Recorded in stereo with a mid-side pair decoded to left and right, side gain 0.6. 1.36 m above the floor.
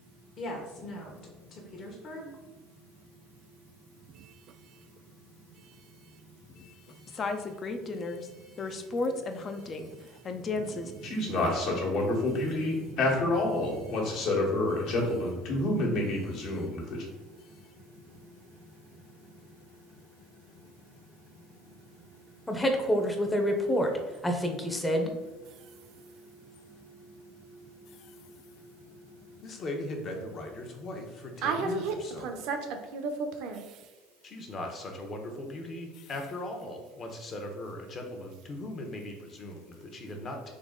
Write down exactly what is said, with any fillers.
Yes, no, T- to Petersburg? Besides the great dinners, there are sports and hunting and dances. She's not such a wonderful beauty after all, once said of her a gentleman to whom it may be presumed that from headquarters with a report, I think you said. This lady had been the writer's wife for ten I years have hit so. upon such a beautiful planet. She's not such a wonderful beauty after all, once said of her a gentleman to whom it may be presumed that she had not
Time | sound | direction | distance
0.4 | a woman speaking | 45° left | 1.1 m
7.1 | a woman speaking | 40° left | 0.5 m
11.0 | a man speaking | 60° left | 1.4 m
22.5 | a woman speaking | 15° left | 0.8 m
29.4 | a man speaking | 45° left | 0.9 m
31.4 | a woman speaking | 70° right | 0.7 m
34.2 | a man speaking | 40° left | 0.9 m